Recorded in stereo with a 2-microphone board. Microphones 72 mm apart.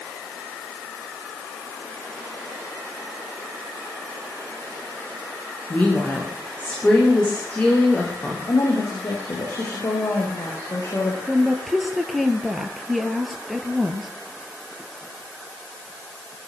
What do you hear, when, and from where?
5.7 s a woman speaking: 30° left (ahead or behind), 7.5 m; by 8.4 s 20° left (ahead or behind), 7 m
8.5 s a woman speaking: 55° left (ahead or behind), 7 m
11.3 s a woman speaking: centre (ahead or behind), 2.5 m